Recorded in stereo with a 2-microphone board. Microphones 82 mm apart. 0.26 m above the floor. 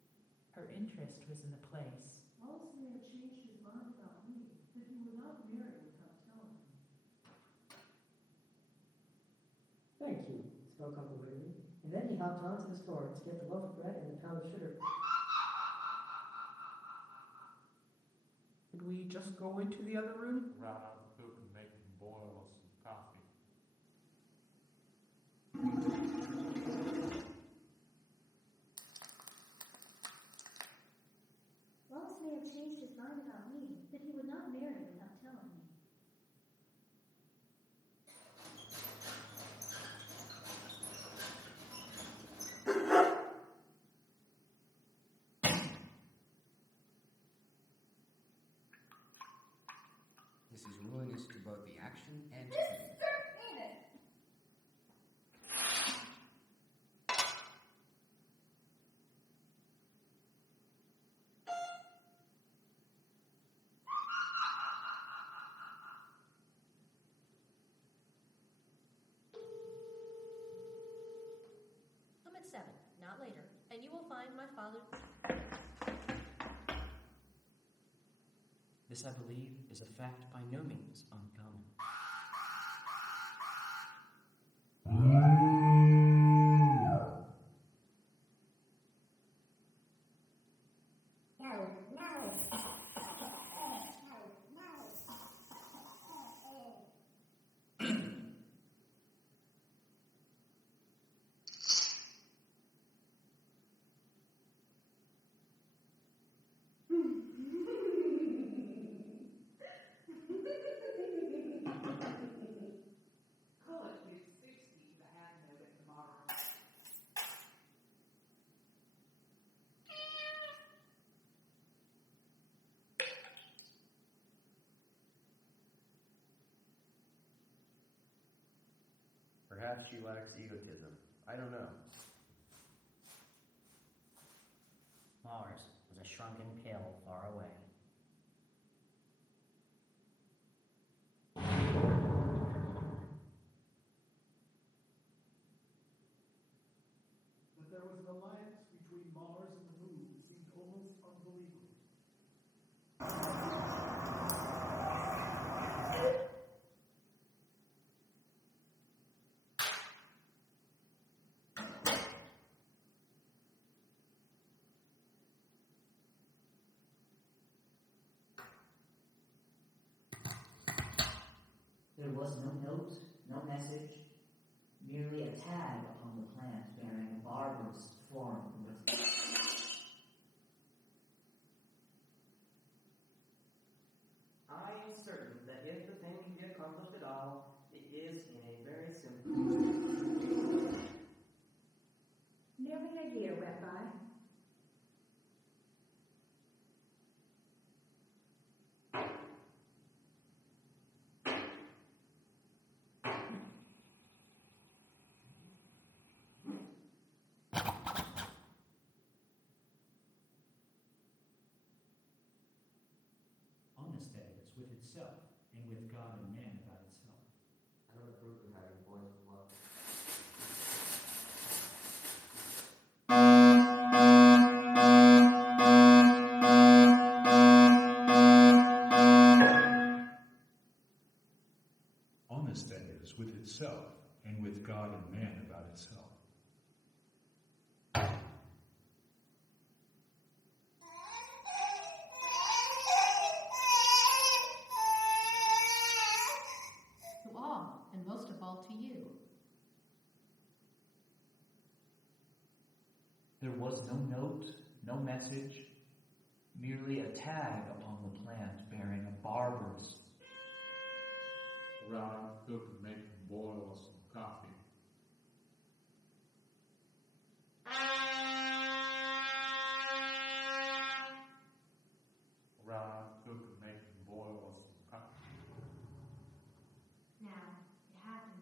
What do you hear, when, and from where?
0.5 s a woman speaking: 25° left (ahead or behind), 1.2 m
2.4 s a woman speaking: 55° right (ahead or behind), 2.5 m
7.2 s a microwave: 60° left (ahead or behind), 2.5 m
10.0 s a man speaking: 70° right (ahead or behind), 4 m
14.8 s a scream: 50° right (ahead or behind), 3 m
18.7 s a woman speaking: 25° right (ahead or behind), 0.9 m
20.5 s a man speaking: 35° right (ahead or behind), 1.1 m
25.5 s a splash: 10° right (ahead or behind), 2.0 m
28.8 s frying: 60° right (ahead or behind), 0.6 m
31.9 s a woman speaking: 40° left (ahead or behind), 3.5 m
38.1 s cutlery clinking: 50° right (ahead or behind), 2.5 m
42.7 s a dog barking: 5° left (ahead or behind), 1.2 m
45.4 s crushing: 15° right (ahead or behind), 1.1 m
48.7 s a running tap: 20° left (ahead or behind), 0.8 m
50.5 s a man speaking: 5° right (ahead or behind), 1.3 m
52.5 s a shout: 30° left (ahead or behind), 3 m
53.9 s a splash: 20° left (ahead or behind), 4.5 m
57.1 s dishes clattering: 5° right (ahead or behind), 1.2 m
61.5 s a doorbell: 5° right (ahead or behind), 4 m
63.9 s a scream: 25° right (ahead or behind), 2.5 m
69.3 s a phone ringing: 15° right (ahead or behind), 4 m
72.2 s a woman speaking: centre (ahead or behind), 1.0 m
74.9 s running footsteps: 40° right (ahead or behind), 1.1 m; by 77.0 s 25° left (ahead or behind), 1.8 m
78.9 s a man speaking: 5° right (ahead or behind), 0.9 m
81.8 s an alarm: 45° left (ahead or behind), 2.5 m
84.8 s an alarm: 35° left (ahead or behind), 1.2 m
91.4 s a cough: 25° right (ahead or behind), 1.5 m
94.0 s a cough: 50° right (ahead or behind), 1.8 m
97.8 s throat clearing: 5° right (ahead or behind), 1.7 m
101.5 s chewing: 60° right (ahead or behind), 1.5 m
106.9 s laughter: 40° right (ahead or behind), 2.5 m
111.7 s knocking: 40° right (ahead or behind), 4 m
113.6 s a woman speaking: 40° right (ahead or behind), 3.5 m
116.3 s keys jangling: 50° left (ahead or behind), 1.0 m
119.8 s a cat meowing: 65° left (ahead or behind), 1.7 m
123.0 s dripping: 30° left (ahead or behind), 1.1 m
129.5 s a man speaking: 25° right (ahead or behind), 1.0 m
131.9 s footsteps: 70° right (ahead or behind), 5.5 m; by 135.1 s 45° right (ahead or behind), 4 m
135.2 s a man speaking: 25° right (ahead or behind), 0.9 m
141.4 s a whoosh: 70° left (ahead or behind), 1.9 m
147.6 s a man speaking: 50° left (ahead or behind), 2.5 m
153.0 s a bird: 45° right (ahead or behind), 1.3 m
159.6 s a clap: 70° left (ahead or behind), 2.5 m
161.6 s a door slam: 40° left (ahead or behind), 2 m
168.4 s writing: 70° left (ahead or behind), 1.1 m
170.1 s chopping: 70° right (ahead or behind), 0.7 m
172.0 s a man speaking: 40° right (ahead or behind), 5.5 m
178.9 s breaking glass: 30° left (ahead or behind), 1.9 m
184.5 s a man speaking: 30° right (ahead or behind), 4.5 m
189.2 s a splash: 65° right (ahead or behind), 3.5 m
192.6 s a woman speaking: 20° right (ahead or behind), 3 m
198.9 s hammering: 30° right (ahead or behind), 2.5 m
203.3 s a whoosh: 30° left (ahead or behind), 0.9 m
207.5 s a zipper: 10° right (ahead or behind), 0.6 m
213.8 s a man speaking: 5° right (ahead or behind), 2 m
217.9 s a man speaking: 45° right (ahead or behind), 2 m
219.5 s tearing paper: 25° left (ahead or behind), 2.0 m
223.1 s a fire alarm: 15° left (ahead or behind), 3.5 m
229.4 s a piano: 20° right (ahead or behind), 1.4 m
232.3 s a man speaking: 10° right (ahead or behind), 1.7 m
237.9 s a door slam: 10° right (ahead or behind), 0.8 m
240.8 s a baby crying: 75° right (ahead or behind), 2 m
242.2 s a baby crying: 55° left (ahead or behind), 1.2 m
247.2 s a woman speaking: 5° left (ahead or behind), 2 m
253.4 s a man speaking: 20° left (ahead or behind), 1.2 m
260.2 s a violin: 25° right (ahead or behind), 4 m
261.8 s a man speaking: 55° left (ahead or behind), 3.5 m
267.6 s a trumpet: 10° right (ahead or behind), 4.5 m
272.6 s a man speaking: 35° right (ahead or behind), 1.9 m
275.1 s a whoosh: 65° left (ahead or behind), 2.0 m
277.2 s a woman speaking: 10° left (ahead or behind), 2.5 m